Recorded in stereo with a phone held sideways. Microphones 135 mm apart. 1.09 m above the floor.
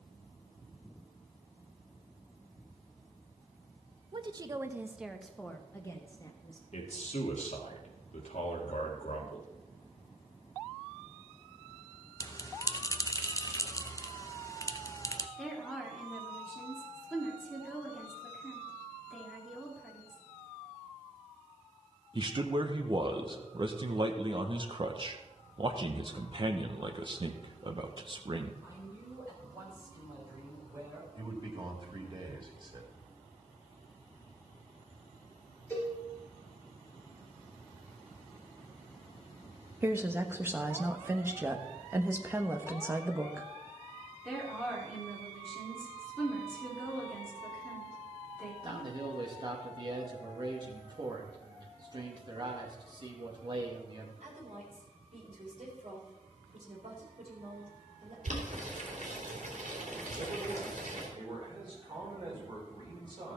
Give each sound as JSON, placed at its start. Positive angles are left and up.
{"t": 4.1, "sound": "a woman speaking", "side_deg": -40, "distance_m": 0.8}
{"t": 6.7, "sound": "a man speaking", "side_deg": 60, "distance_m": 2.5}
{"t": 12.2, "sound": "a bell", "side_deg": 25, "distance_m": 0.7}
{"t": 15.4, "sound": "a woman speaking", "side_deg": 0, "distance_m": 2.5}
{"t": 22.1, "sound": "a man speaking", "side_deg": -40, "distance_m": 1.1}
{"t": 28.6, "sound": "a man speaking", "side_deg": -20, "distance_m": 4.5}
{"t": 31.1, "sound": "a man speaking", "side_deg": -35, "distance_m": 2.0}
{"t": 35.7, "sound": "a cowbell", "side_deg": 15, "distance_m": 5.0}
{"t": 39.8, "sound": "a woman speaking", "side_deg": -15, "distance_m": 1.1}
{"t": 44.2, "sound": "a woman speaking", "side_deg": 5, "distance_m": 3.5}
{"t": 48.6, "sound": "a man speaking", "side_deg": -35, "distance_m": 2.0}
{"t": 54.2, "sound": "a woman speaking", "side_deg": -60, "distance_m": 3.5}
{"t": 58.2, "sound": "boiling", "side_deg": -70, "distance_m": 3.0}
{"t": 60.1, "sound": "a man speaking", "side_deg": -40, "distance_m": 4.5}